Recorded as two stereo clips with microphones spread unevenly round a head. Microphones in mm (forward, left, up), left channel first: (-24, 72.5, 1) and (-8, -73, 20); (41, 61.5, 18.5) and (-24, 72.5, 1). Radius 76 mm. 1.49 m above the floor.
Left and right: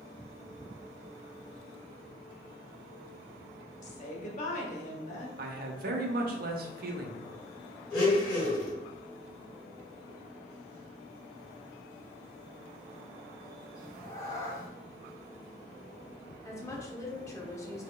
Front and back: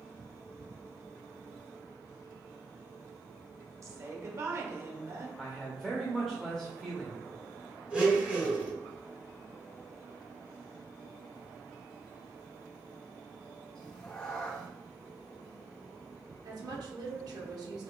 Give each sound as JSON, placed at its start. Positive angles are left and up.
{"t": 3.8, "sound": "a woman speaking", "azimuth_deg": 130, "distance_m": 1.0}
{"t": 5.4, "sound": "a man speaking", "azimuth_deg": -100, "distance_m": 0.7}
{"t": 7.9, "sound": "a blender", "azimuth_deg": 90, "distance_m": 1.8}
{"t": 13.8, "sound": "a cat meowing", "azimuth_deg": 30, "distance_m": 0.9}
{"t": 16.4, "sound": "a woman speaking", "azimuth_deg": 165, "distance_m": 0.9}